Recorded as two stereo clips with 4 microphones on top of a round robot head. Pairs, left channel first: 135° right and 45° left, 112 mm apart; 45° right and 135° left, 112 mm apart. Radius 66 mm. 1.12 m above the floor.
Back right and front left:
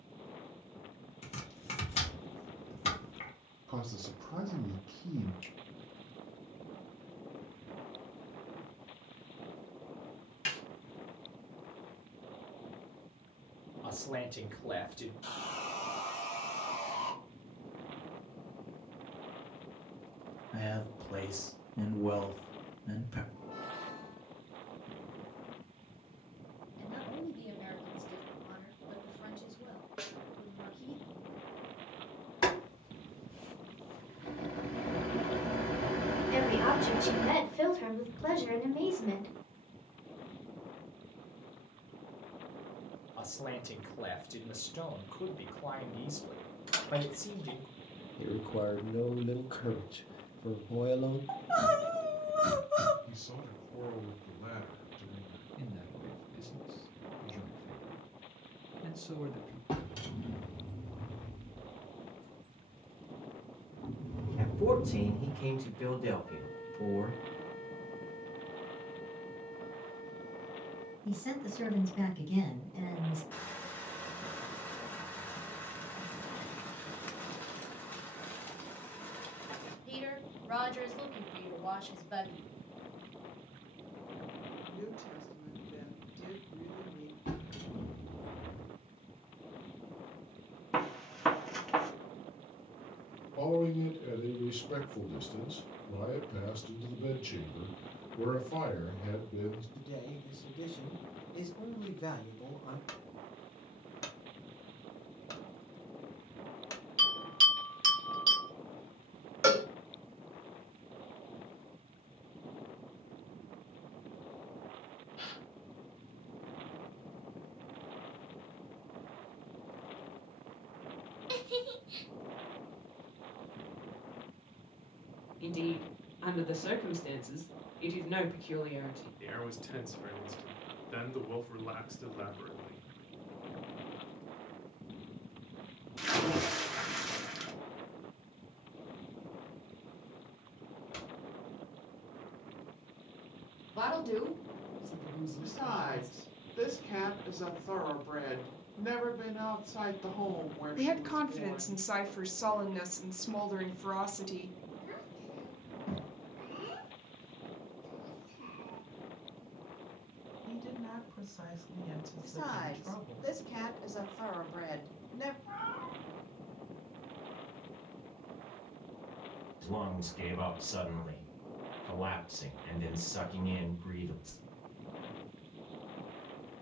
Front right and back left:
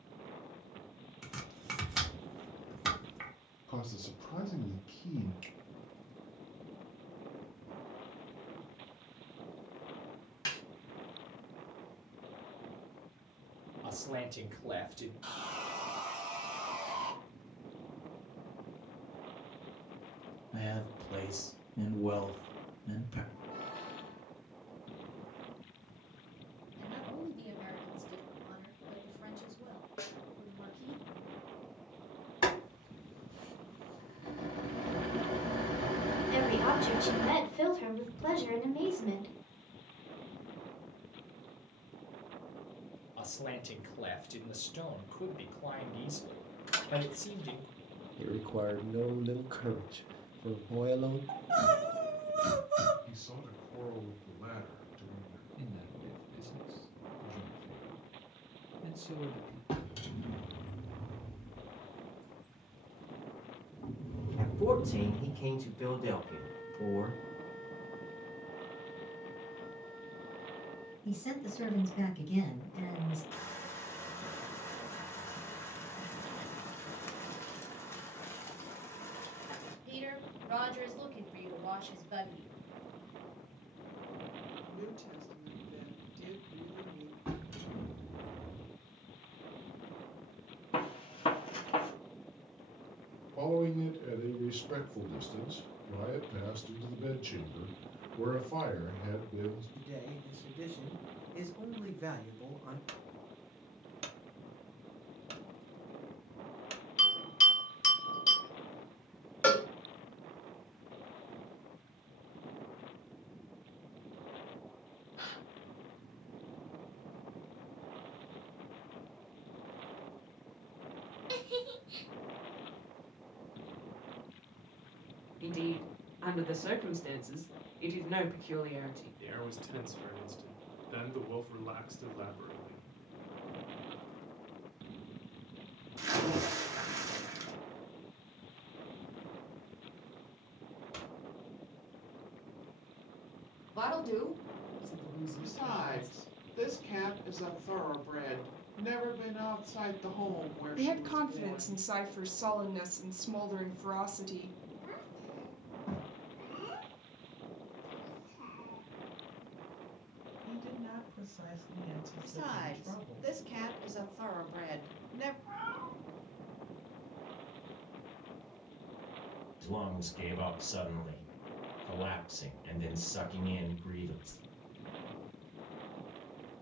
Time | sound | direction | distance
1.2 | chopping | 135° right | 1.0 m
3.7 | a man speaking | straight ahead | 0.6 m
5.4 | a finger snap | 145° right | 1.1 m
10.4 | a snare drum | 100° right | 0.7 m
13.8 | a man speaking | 155° left | 0.7 m
15.2 | sawing | 145° right | 0.9 m
20.5 | a man speaking | 75° right | 1.6 m
23.3 | a squeak | 115° right | 1.1 m
26.8 | a woman speaking | 175° right | 0.8 m
30.0 | a snare drum | 35° right | 0.6 m
32.4 | boiling | 85° right | 1.6 m
36.3 | a woman speaking | 70° right | 1.3 m
43.2 | a man speaking | 65° right | 0.6 m
46.7 | a splash | 10° left | 0.8 m
48.2 | a man speaking | 175° right | 0.5 m
51.3 | crying | 140° left | 0.5 m
53.0 | a man speaking | 145° right | 1.5 m
55.6 | a man speaking | 140° left | 1.2 m
59.7 | a drawer | 85° right | 0.6 m
64.4 | a man speaking | 110° right | 1.1 m
66.2 | a flute | 55° right | 1.2 m
71.0 | a woman speaking | 70° right | 1.5 m
73.3 | crushing | 85° right | 0.7 m
79.9 | a woman speaking | 135° left | 1.1 m
84.6 | a woman speaking | 155° left | 0.8 m
87.2 | a drawer | 145° right | 1.6 m
90.7 | a gunshot | 50° right | 0.6 m
93.4 | a man speaking | 155° right | 1.1 m
99.8 | a man speaking | 160° right | 0.7 m
102.9 | a clunk | 165° left | 0.6 m
107.0 | a bell | 5° left | 1.0 m
109.4 | a cowbell | 15° left | 0.5 m
115.2 | a gasp | 110° right | 1.1 m
121.3 | a giggle | 90° left | 0.5 m
125.4 | a woman speaking | 160° right | 1.0 m
129.2 | a man speaking | 145° left | 0.9 m
136.0 | a splash | 130° left | 0.6 m
140.9 | a pop | 135° right | 1.4 m
143.8 | a woman speaking | 90° right | 1.1 m
145.4 | a woman speaking | 70° right | 1.0 m
150.8 | a woman speaking | 140° left | 0.6 m
154.8 | a child speaking | 110° right | 1.1 m
160.5 | a woman speaking | 130° left | 1.1 m
162.2 | a woman speaking | 160° left | 0.6 m
165.4 | a cat meowing | 160° right | 1.3 m
169.6 | a man speaking | 65° right | 1.5 m
174.2 | a whoosh | 50° right | 0.6 m